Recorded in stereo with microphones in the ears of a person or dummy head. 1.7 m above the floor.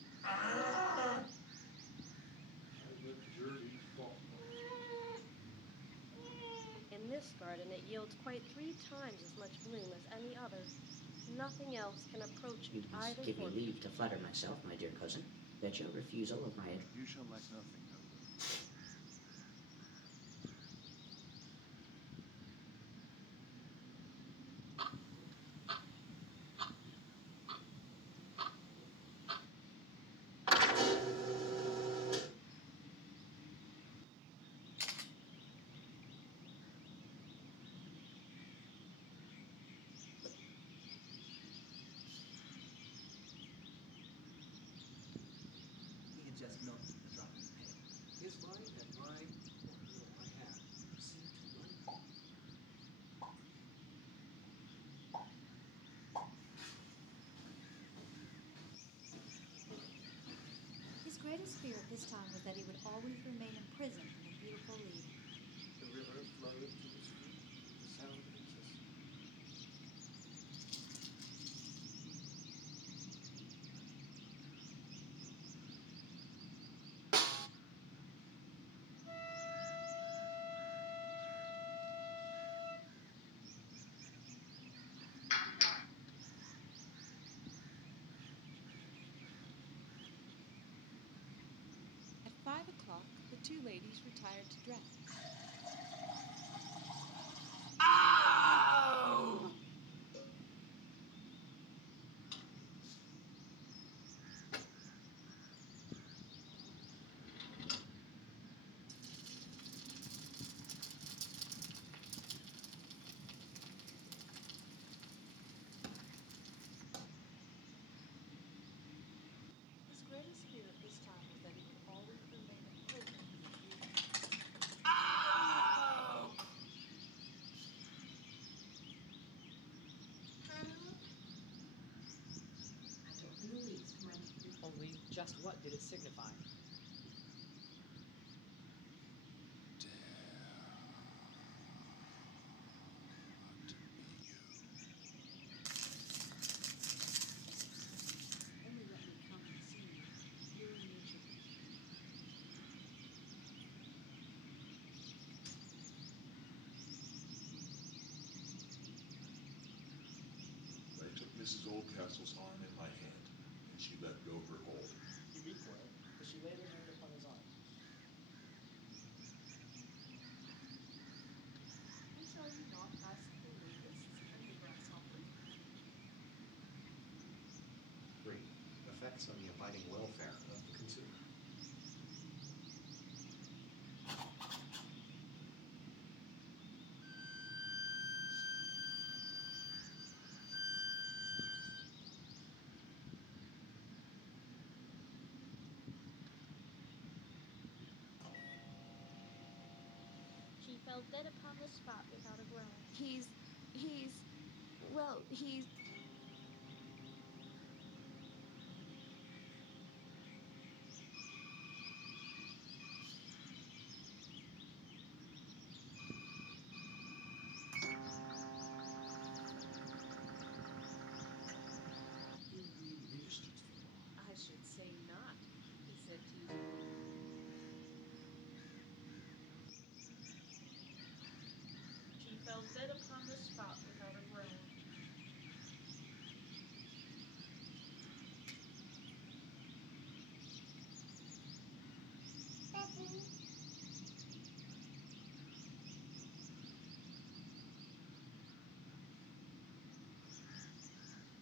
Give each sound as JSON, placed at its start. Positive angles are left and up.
{"t": 0.2, "sound": "a shout", "side_deg": 25, "distance_m": 6.0}
{"t": 2.7, "sound": "a man speaking", "side_deg": 60, "distance_m": 4.5}
{"t": 4.2, "sound": "a cat meowing", "side_deg": -30, "distance_m": 3.5}
{"t": 6.9, "sound": "a woman speaking", "side_deg": 0, "distance_m": 0.6}
{"t": 12.7, "sound": "a man speaking", "side_deg": -50, "distance_m": 1.4}
{"t": 16.9, "sound": "a man speaking", "side_deg": -15, "distance_m": 0.6}
{"t": 18.4, "sound": "tearing paper", "side_deg": 50, "distance_m": 6.0}
{"t": 24.8, "sound": "ticking", "side_deg": -35, "distance_m": 0.6}
{"t": 30.5, "sound": "a drill", "side_deg": -35, "distance_m": 4.5}
{"t": 34.8, "sound": "a camera shutter", "side_deg": -15, "distance_m": 1.0}
{"t": 40.2, "sound": "a whoosh", "side_deg": 75, "distance_m": 0.7}
{"t": 46.2, "sound": "a man speaking", "side_deg": -65, "distance_m": 3.0}
{"t": 48.2, "sound": "a man speaking", "side_deg": -30, "distance_m": 4.5}
{"t": 51.9, "sound": "a pop", "side_deg": 20, "distance_m": 6.5}
{"t": 56.4, "sound": "footsteps", "side_deg": 35, "distance_m": 7.0}
{"t": 61.0, "sound": "a woman speaking", "side_deg": -45, "distance_m": 0.8}
{"t": 65.8, "sound": "a man speaking", "side_deg": 5, "distance_m": 4.0}
{"t": 70.5, "sound": "crumpling", "side_deg": 40, "distance_m": 2.5}
{"t": 77.1, "sound": "a snare drum", "side_deg": -55, "distance_m": 1.3}
{"t": 79.0, "sound": "a flute", "side_deg": 30, "distance_m": 5.0}
{"t": 85.3, "sound": "a clap", "side_deg": 35, "distance_m": 1.5}
{"t": 92.2, "sound": "a woman speaking", "side_deg": -40, "distance_m": 0.6}
{"t": 95.1, "sound": "a running tap", "side_deg": 15, "distance_m": 5.0}
{"t": 97.8, "sound": "a scream", "side_deg": -85, "distance_m": 1.8}
{"t": 100.1, "sound": "a cowbell", "side_deg": 55, "distance_m": 7.5}
{"t": 102.3, "sound": "a drawer", "side_deg": 50, "distance_m": 1.9}
{"t": 108.9, "sound": "frying", "side_deg": -65, "distance_m": 1.8}
{"t": 115.8, "sound": "an explosion", "side_deg": -85, "distance_m": 1.8}
{"t": 119.9, "sound": "a woman speaking", "side_deg": 15, "distance_m": 1.2}
{"t": 122.9, "sound": "writing", "side_deg": -35, "distance_m": 1.8}
{"t": 124.8, "sound": "a scream", "side_deg": -75, "distance_m": 2.0}
{"t": 126.4, "sound": "a thud", "side_deg": -40, "distance_m": 2.0}
{"t": 130.4, "sound": "a child speaking", "side_deg": 70, "distance_m": 2.0}
{"t": 133.0, "sound": "a woman speaking", "side_deg": 60, "distance_m": 7.5}
{"t": 134.6, "sound": "a man speaking", "side_deg": 35, "distance_m": 0.9}
{"t": 139.8, "sound": "whispering", "side_deg": 65, "distance_m": 0.5}
{"t": 145.7, "sound": "crumpling", "side_deg": -75, "distance_m": 1.1}
{"t": 148.6, "sound": "a woman speaking", "side_deg": 70, "distance_m": 0.9}
{"t": 155.4, "sound": "a squeak", "side_deg": 60, "distance_m": 4.0}
{"t": 161.0, "sound": "a man speaking", "side_deg": -25, "distance_m": 4.0}
{"t": 165.3, "sound": "a man speaking", "side_deg": 0, "distance_m": 3.5}
{"t": 172.2, "sound": "a woman speaking", "side_deg": -75, "distance_m": 2.0}
{"t": 178.2, "sound": "a man speaking", "side_deg": 25, "distance_m": 6.0}
{"t": 184.1, "sound": "a zipper", "side_deg": 5, "distance_m": 3.5}
{"t": 187.0, "sound": "a violin", "side_deg": -20, "distance_m": 2.0}
{"t": 198.2, "sound": "a microwave", "side_deg": 25, "distance_m": 1.1}
{"t": 200.6, "sound": "a woman speaking", "side_deg": 20, "distance_m": 0.6}
{"t": 202.9, "sound": "a woman speaking", "side_deg": 60, "distance_m": 0.5}
{"t": 205.8, "sound": "a microwave", "side_deg": 40, "distance_m": 4.0}
{"t": 211.1, "sound": "typing on a keyboard", "side_deg": 40, "distance_m": 7.5}
{"t": 217.7, "sound": "a microwave", "side_deg": -65, "distance_m": 0.6}
{"t": 222.5, "sound": "a woman speaking", "side_deg": 65, "distance_m": 7.5}
{"t": 224.2, "sound": "a woman speaking", "side_deg": -30, "distance_m": 1.1}
{"t": 226.5, "sound": "a guitar", "side_deg": 5, "distance_m": 5.0}
{"t": 232.2, "sound": "a woman speaking", "side_deg": -10, "distance_m": 3.0}
{"t": 238.5, "sound": "a finger snap", "side_deg": -40, "distance_m": 3.0}
{"t": 242.7, "sound": "a child speaking", "side_deg": -45, "distance_m": 1.1}